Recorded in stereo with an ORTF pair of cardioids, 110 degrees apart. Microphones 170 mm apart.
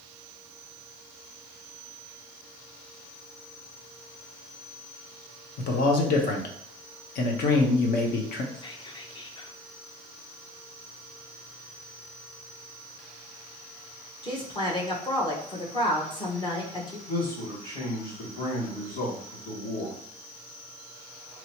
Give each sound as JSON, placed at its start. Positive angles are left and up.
{"t": 5.6, "sound": "a man speaking", "azimuth_deg": 65, "distance_m": 0.9}
{"t": 8.5, "sound": "whispering", "azimuth_deg": 30, "distance_m": 0.7}
{"t": 14.2, "sound": "a woman speaking", "azimuth_deg": 25, "distance_m": 0.9}
{"t": 17.1, "sound": "a man speaking", "azimuth_deg": 65, "distance_m": 2.0}